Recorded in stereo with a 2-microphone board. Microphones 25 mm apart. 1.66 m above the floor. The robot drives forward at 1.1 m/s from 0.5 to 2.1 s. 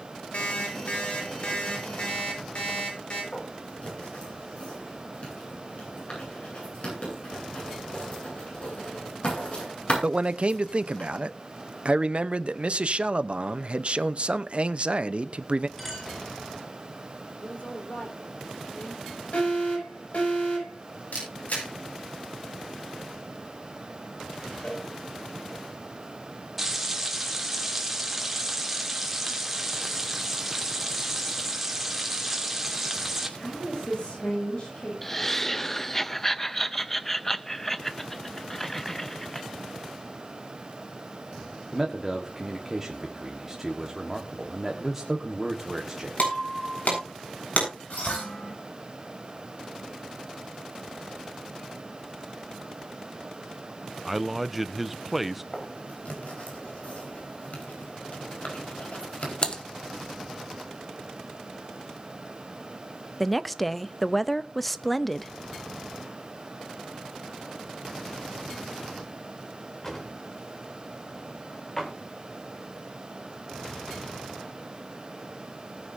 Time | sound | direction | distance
0.3 | an alarm clock | 70° left (ahead or behind) | 4 m
3.3 | writing | 60° left (ahead or behind) | 10 m
10.0 | a man speaking | 50° right (ahead or behind) | 0.8 m
15.8 | a clink | 10° left (ahead or behind) | 3.5 m
17.4 | a woman speaking | 70° left (ahead or behind) | 3.5 m
19.3 | an alarm | 70° left (ahead or behind) | 7 m
21.1 | a camera shutter | 85° left | 8 m
24.6 | a cowbell | 60° left (ahead or behind) | 8.5 m
26.6 | frying | 10° right (ahead or behind) | 2.5 m
33.4 | a woman speaking | 50° left (ahead or behind) | 7 m
35.0 | laughter | 10° left (ahead or behind) | 0.6 m
41.7 | a man speaking | 15° right (ahead or behind) | 1.5 m
46.2 | breaking glass | 85° left | 8.5 m
48.0 | dishes clattering | 35° left (ahead or behind) | 8.5 m
54.0 | a man speaking | 10° right (ahead or behind) | 0.5 m
55.5 | writing | 65° left (ahead or behind) | 4.5 m
59.4 | typing on a keyboard | 40° left (ahead or behind) | 1.5 m
63.2 | a woman speaking | 10° left (ahead or behind) | 0.7 m
69.8 | a drawer | 20° left (ahead or behind) | 2.5 m